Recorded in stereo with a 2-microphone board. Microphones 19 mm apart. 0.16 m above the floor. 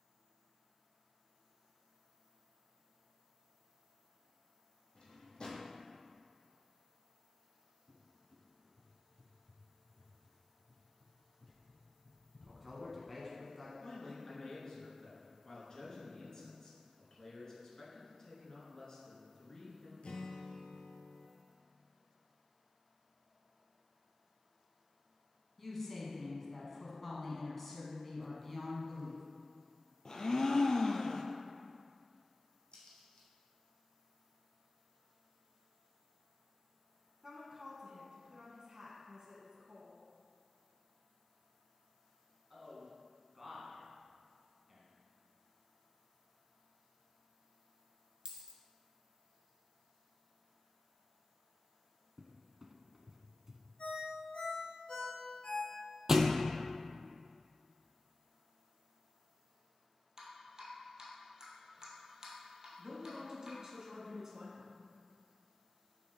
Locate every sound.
5.0 s a drawer: 55° left (ahead or behind), 1.8 m
7.9 s a cupboard door: 45° left (ahead or behind), 1.9 m
12.4 s a man speaking: 10° right (ahead or behind), 1.1 m
13.8 s a man speaking: 35° left (ahead or behind), 1.8 m
20.0 s a guitar: 70° left (ahead or behind), 0.8 m
25.6 s a woman speaking: 15° left (ahead or behind), 1.4 m
30.1 s a blender: 35° left (ahead or behind), 0.7 m
32.7 s a crack: 55° left (ahead or behind), 1.9 m
37.2 s a woman speaking: 30° right (ahead or behind), 1.1 m
42.5 s a man speaking: 20° right (ahead or behind), 1.8 m
48.2 s a dropped coin: 60° right (ahead or behind), 1.1 m
52.2 s a cupboard door: 20° right (ahead or behind), 0.6 m
53.8 s a ringtone: 65° left (ahead or behind), 1.9 m
56.1 s a thud: 25° right (ahead or behind), 0.7 m
60.2 s dripping: 30° right (ahead or behind), 1.3 m
62.8 s a man speaking: 35° right (ahead or behind), 1.5 m